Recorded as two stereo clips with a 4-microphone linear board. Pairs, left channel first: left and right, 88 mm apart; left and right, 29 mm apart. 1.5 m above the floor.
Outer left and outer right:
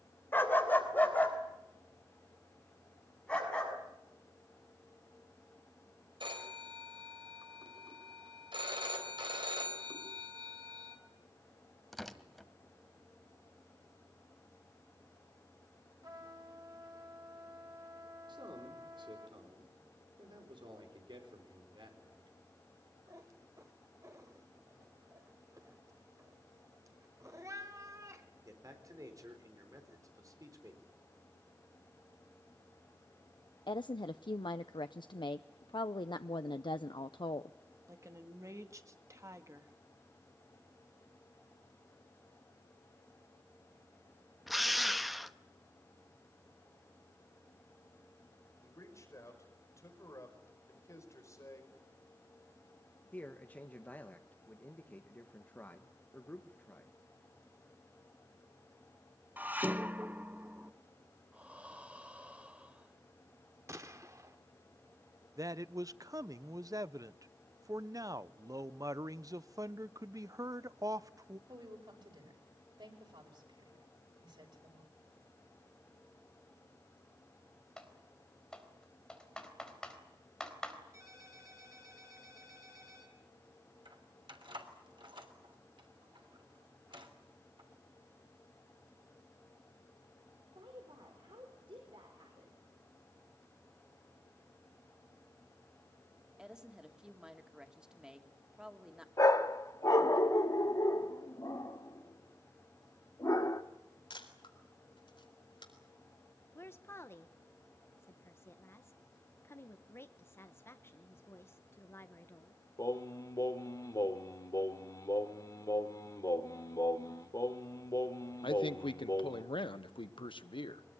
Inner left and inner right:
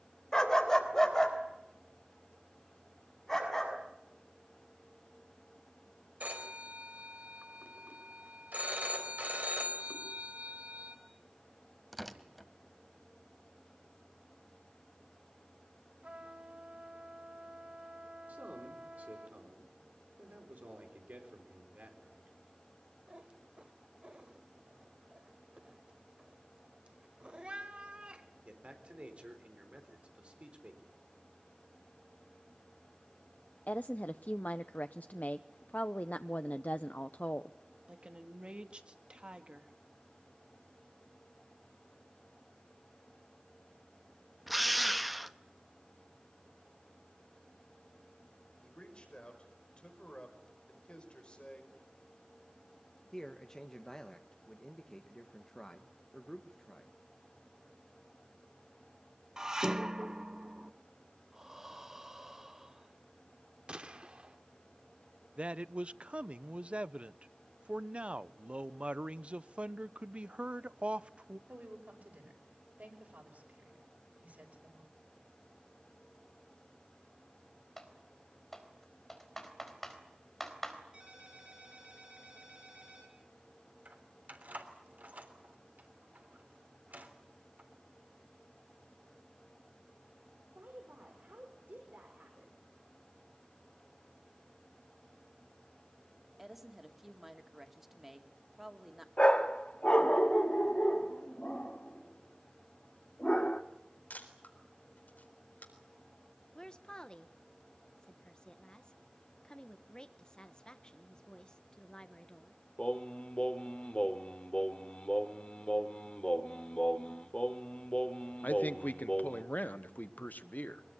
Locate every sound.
0.3 s a dog barking: 25° left (ahead or behind), 3 m; by 3.7 s 10° left (ahead or behind), 6.5 m
6.2 s a phone ringing: 70° right (ahead or behind), 4 m
11.9 s tearing paper: centre (ahead or behind), 1.4 m
16.0 s a trumpet: 50° right (ahead or behind), 1.9 m
18.3 s a man speaking: 65° right (ahead or behind), 5 m
23.1 s a cat meowing: 40° right (ahead or behind), 1.8 m
28.4 s a man speaking: 40° right (ahead or behind), 4 m
33.7 s a woman speaking: 65° left (ahead or behind), 0.6 m
37.9 s a woman speaking: 40° right (ahead or behind), 1.9 m
44.5 s a drill: centre (ahead or behind), 0.8 m
48.6 s a man speaking: 35° left (ahead or behind), 5 m
53.1 s a man speaking: 20° left (ahead or behind), 1.3 m
59.4 s dishes clattering: 20° right (ahead or behind), 0.9 m
61.3 s breathing: 15° right (ahead or behind), 1.4 m
63.7 s a gunshot: 40° right (ahead or behind), 1.3 m
65.4 s a man speaking: 40° right (ahead or behind), 0.7 m
71.5 s a woman speaking: 65° right (ahead or behind), 6 m
77.8 s typing on a keyboard: 10° left (ahead or behind), 3.5 m
80.9 s a ringtone: 35° right (ahead or behind), 8.5 m
83.8 s keys jangling: 70° right (ahead or behind), 3 m
90.5 s a woman speaking: 75° right (ahead or behind), 5 m
96.4 s a woman speaking: 10° right (ahead or behind), 2 m
99.2 s a dog barking: 40° left (ahead or behind), 1.3 m
104.1 s a camera shutter: 70° left (ahead or behind), 4 m
106.5 s a woman speaking: 30° left (ahead or behind), 1.1 m
112.8 s singing: 40° left (ahead or behind), 1.8 m
118.4 s a man speaking: 75° left (ahead or behind), 1.1 m